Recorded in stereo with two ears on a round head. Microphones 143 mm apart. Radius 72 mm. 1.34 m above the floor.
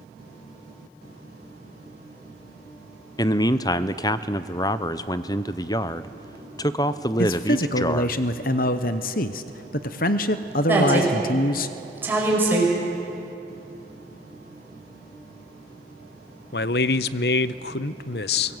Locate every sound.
3.2 s a man speaking: 20° left (ahead or behind), 0.5 m
7.2 s a man speaking: 55° left (ahead or behind), 0.8 m
10.7 s a woman speaking: 15° right (ahead or behind), 5.5 m
16.5 s a man speaking: 65° left (ahead or behind), 0.5 m